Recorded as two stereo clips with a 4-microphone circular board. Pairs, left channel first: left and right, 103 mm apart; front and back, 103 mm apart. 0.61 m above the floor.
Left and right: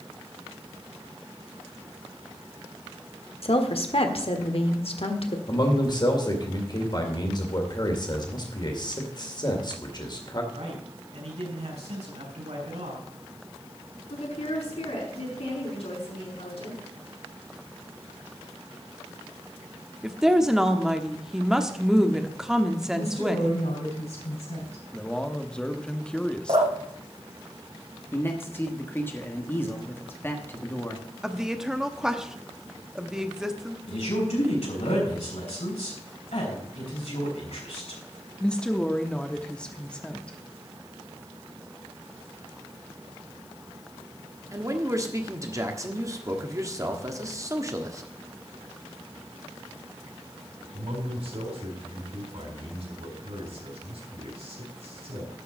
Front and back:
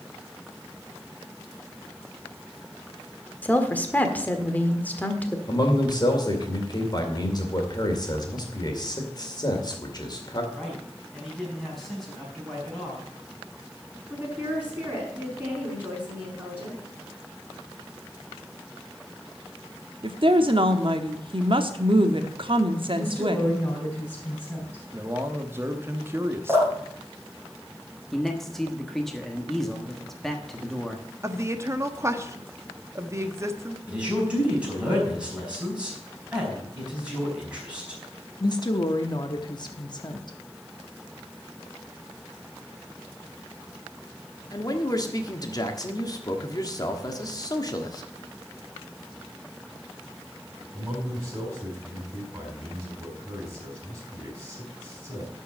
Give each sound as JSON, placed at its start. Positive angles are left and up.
{"t": 3.4, "sound": "a woman speaking", "azimuth_deg": 75, "distance_m": 1.5}
{"t": 5.5, "sound": "a man speaking", "azimuth_deg": 45, "distance_m": 2.0}
{"t": 10.5, "sound": "a man speaking", "azimuth_deg": -90, "distance_m": 4.5}
{"t": 14.1, "sound": "a woman speaking", "azimuth_deg": 105, "distance_m": 5.5}
{"t": 20.0, "sound": "a woman speaking", "azimuth_deg": -175, "distance_m": 1.0}
{"t": 22.9, "sound": "a woman speaking", "azimuth_deg": 70, "distance_m": 5.0}
{"t": 24.9, "sound": "a man speaking", "azimuth_deg": 160, "distance_m": 0.8}
{"t": 26.5, "sound": "dripping", "azimuth_deg": -100, "distance_m": 4.5}
{"t": 28.1, "sound": "a man speaking", "azimuth_deg": 80, "distance_m": 1.2}
{"t": 31.2, "sound": "a woman speaking", "azimuth_deg": -170, "distance_m": 0.9}
{"t": 33.9, "sound": "a man speaking", "azimuth_deg": 100, "distance_m": 5.0}
{"t": 38.4, "sound": "a woman speaking", "azimuth_deg": 15, "distance_m": 0.8}
{"t": 44.5, "sound": "a man speaking", "azimuth_deg": -40, "distance_m": 1.4}
{"t": 50.7, "sound": "a man speaking", "azimuth_deg": -115, "distance_m": 4.5}